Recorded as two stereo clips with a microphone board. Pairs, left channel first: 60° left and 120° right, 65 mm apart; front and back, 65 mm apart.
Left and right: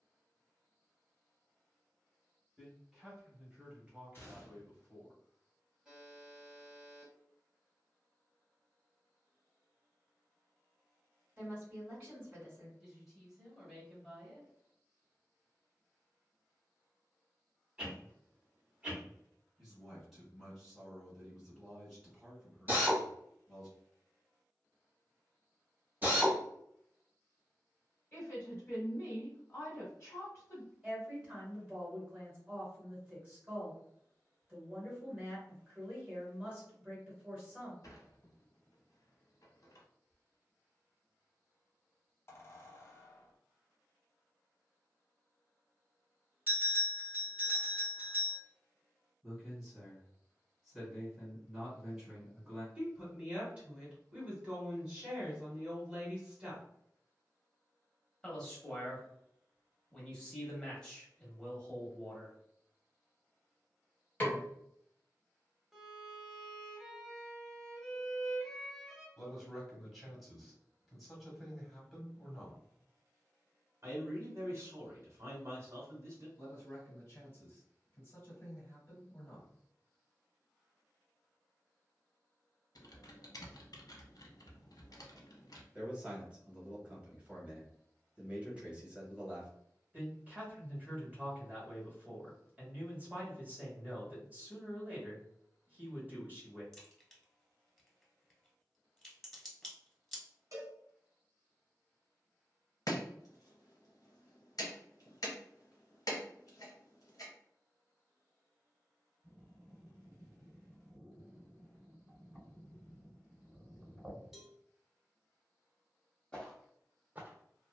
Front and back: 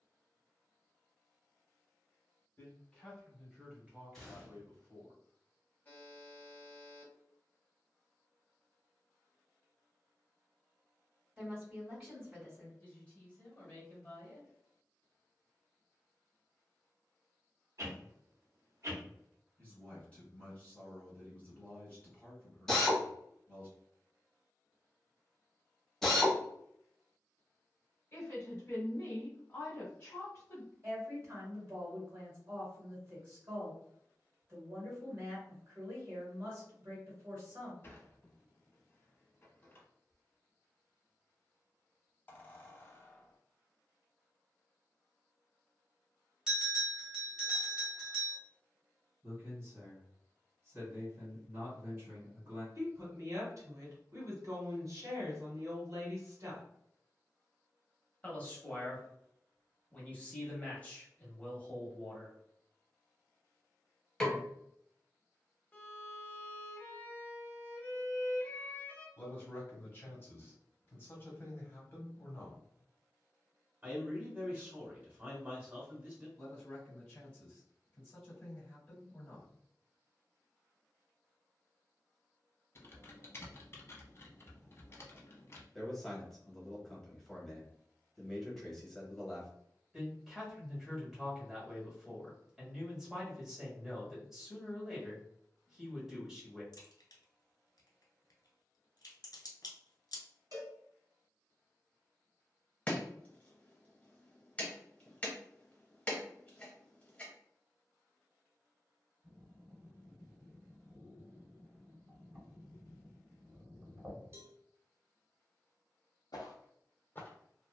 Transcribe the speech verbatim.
Then Catherine had heard him talking that way before. There must be elections for this in- Did you tease him or make him buy it? His wife took much sorrow that he was obliged to part from her, while If it had been me, I'd have chopped the... Every time the ball would glance off from the thick skull. The wonderful mat of curly hair must break before some. Look in, sir, said Nathan, not venturing a glance. He put me up to it. We was going shares on the old lady's stock. Tell us, squire, when you see the match, and we'll hold water. Let us reckon the chances. Can such a thing happen or not? I am really very sorry to find myself in this... Let us reckon the chances. Can such a thing happen or not? There was silence on the little company for a minute. Then Major Tracy said with a laugh, Then Catherine had heard him talking that way before, and knew in spite of his saying no that sooner or later he would do as she wished.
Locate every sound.
2.6 s a man speaking: 25° right, 1.0 m; by 5.1 s straight behind, 1.5 m
4.1 s a gunshot: 80° left, 1.8 m
5.8 s a buzzer: 50° right, 1.2 m
11.4 s a woman speaking: 130° right, 1.6 m
12.8 s a woman speaking: 40° right, 1.2 m
17.8 s a whoosh: 165° left, 1.1 m
19.6 s a man speaking: 40° right, 1.7 m
22.7 s a drill: 85° right, 1.0 m
28.1 s a woman speaking: 25° left, 1.1 m
30.8 s a woman speaking: 170° left, 1.5 m
37.8 s a sliding door: 50° left, 0.6 m
40.1 s a squeak: 45° left, 0.6 m
46.5 s a bell: 115° right, 1.5 m
49.2 s a man speaking: 155° left, 1.7 m
52.8 s a woman speaking: 175° left, 1.4 m
58.2 s a man speaking: 5° left, 0.9 m
64.2 s a snare drum: 65° left, 1.0 m
65.7 s a violin: 30° right, 0.6 m
69.2 s a man speaking: 30° right, 1.2 m
73.8 s a man speaking: 135° right, 1.3 m
76.4 s a man speaking: 40° left, 1.3 m
82.8 s typing on a keyboard: 50° left, 0.5 m
85.8 s a man speaking: 80° right, 1.0 m
89.9 s a man speaking: 105° right, 1.2 m
96.7 s a crack: 25° right, 0.9 m
100.5 s a cowbell: 155° right, 0.9 m
102.9 s chopping: 70° left, 1.2 m
109.2 s breathing: 175° right, 1.8 m
114.3 s a cowbell: 155° left, 0.6 m
116.3 s footsteps: 15° right, 0.6 m; by 117.4 s 70° right, 0.6 m